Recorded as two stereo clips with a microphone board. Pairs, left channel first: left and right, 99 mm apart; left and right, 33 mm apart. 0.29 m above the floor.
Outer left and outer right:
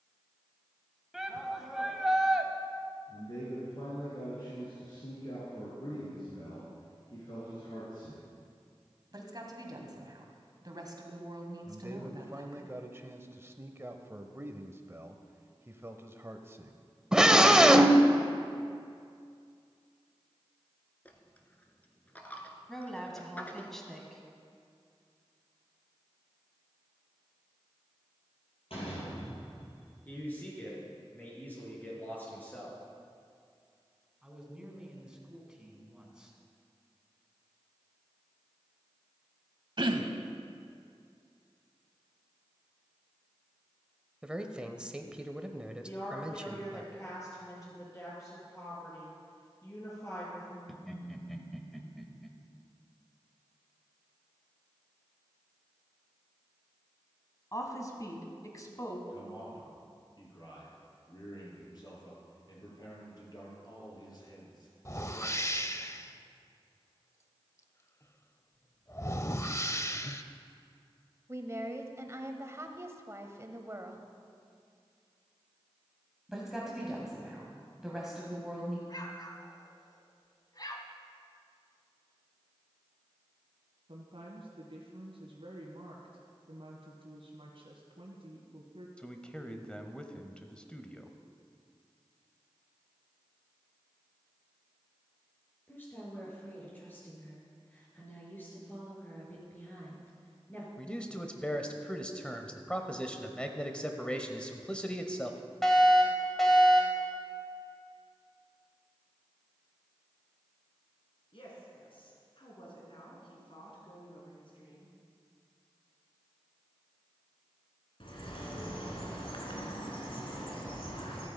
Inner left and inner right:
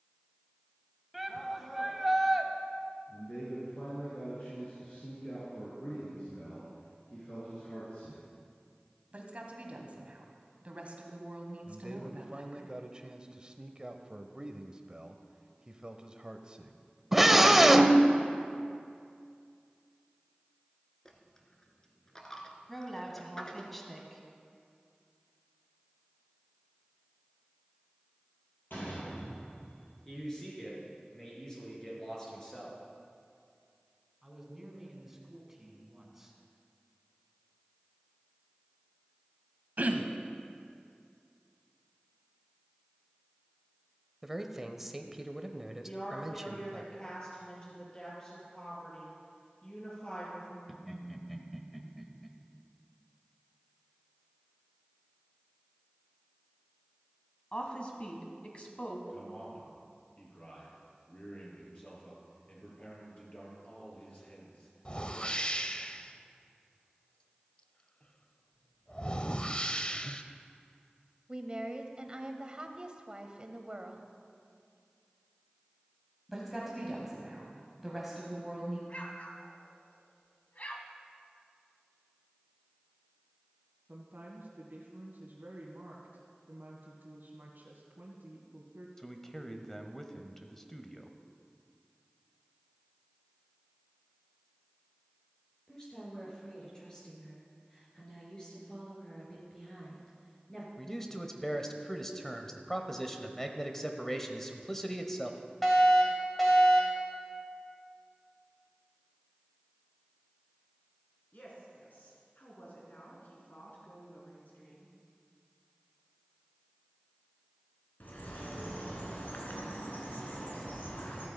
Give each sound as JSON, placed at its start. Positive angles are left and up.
{"t": 1.1, "sound": "a shout", "side_deg": -5, "distance_m": 1.5}
{"t": 3.1, "sound": "a man speaking", "side_deg": 45, "distance_m": 4.5}
{"t": 9.1, "sound": "a woman speaking", "side_deg": -40, "distance_m": 2.5}
{"t": 11.6, "sound": "a man speaking", "side_deg": -25, "distance_m": 1.0}
{"t": 17.1, "sound": "a scream", "side_deg": -5, "distance_m": 0.9}
{"t": 21.1, "sound": "a dropped coin", "side_deg": 15, "distance_m": 1.4}
{"t": 22.7, "sound": "a woman speaking", "side_deg": 5, "distance_m": 1.9}
{"t": 28.7, "sound": "a door slam", "side_deg": 70, "distance_m": 5.0}
{"t": 30.1, "sound": "a man speaking", "side_deg": 20, "distance_m": 5.5}
{"t": 34.2, "sound": "a man speaking", "side_deg": -5, "distance_m": 3.0}
{"t": 39.8, "sound": "throat clearing", "side_deg": -55, "distance_m": 1.0}
{"t": 44.2, "sound": "a man speaking", "side_deg": -10, "distance_m": 0.9}
{"t": 45.8, "sound": "a woman speaking", "side_deg": 30, "distance_m": 6.0}
{"t": 50.7, "sound": "laughter", "side_deg": 0, "distance_m": 1.5}
{"t": 57.5, "sound": "a woman speaking", "side_deg": 35, "distance_m": 2.5}
{"t": 59.1, "sound": "a man speaking", "side_deg": 45, "distance_m": 5.0}
{"t": 64.8, "sound": "a whoosh", "side_deg": 30, "distance_m": 0.6}
{"t": 71.3, "sound": "a woman speaking", "side_deg": -30, "distance_m": 1.3}
{"t": 76.3, "sound": "a woman speaking", "side_deg": -5, "distance_m": 1.9}
{"t": 78.9, "sound": "an explosion", "side_deg": 45, "distance_m": 1.4}
{"t": 83.9, "sound": "a woman speaking", "side_deg": -60, "distance_m": 1.8}
{"t": 89.0, "sound": "a man speaking", "side_deg": 10, "distance_m": 1.1}
{"t": 95.7, "sound": "a woman speaking", "side_deg": 20, "distance_m": 5.5}
{"t": 100.8, "sound": "a man speaking", "side_deg": 10, "distance_m": 1.0}
{"t": 105.6, "sound": "a fire alarm", "side_deg": 5, "distance_m": 2.5}
{"t": 111.3, "sound": "a woman speaking", "side_deg": 60, "distance_m": 4.0}
{"t": 118.0, "sound": "a bird", "side_deg": 60, "distance_m": 3.0}